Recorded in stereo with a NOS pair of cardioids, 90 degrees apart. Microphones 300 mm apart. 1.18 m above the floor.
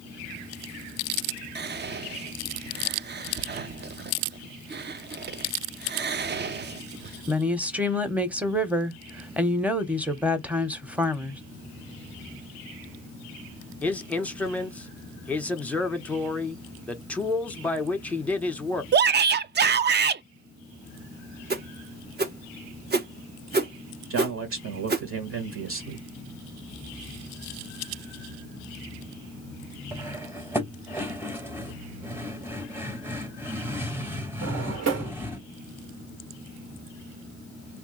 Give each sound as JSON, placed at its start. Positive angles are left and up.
{"t": 1.6, "sound": "whispering", "azimuth_deg": -35, "distance_m": 0.6}
{"t": 7.3, "sound": "a woman speaking", "azimuth_deg": -5, "distance_m": 1.0}
{"t": 13.8, "sound": "a man speaking", "azimuth_deg": 5, "distance_m": 1.0}
{"t": 18.9, "sound": "a shout", "azimuth_deg": -35, "distance_m": 0.6}
{"t": 21.5, "sound": "a whoosh", "azimuth_deg": -35, "distance_m": 0.8}
{"t": 24.1, "sound": "a man speaking", "azimuth_deg": -60, "distance_m": 1.3}
{"t": 29.9, "sound": "cutlery clinking", "azimuth_deg": -10, "distance_m": 1.1}
{"t": 34.4, "sound": "a drawer", "azimuth_deg": -65, "distance_m": 1.3}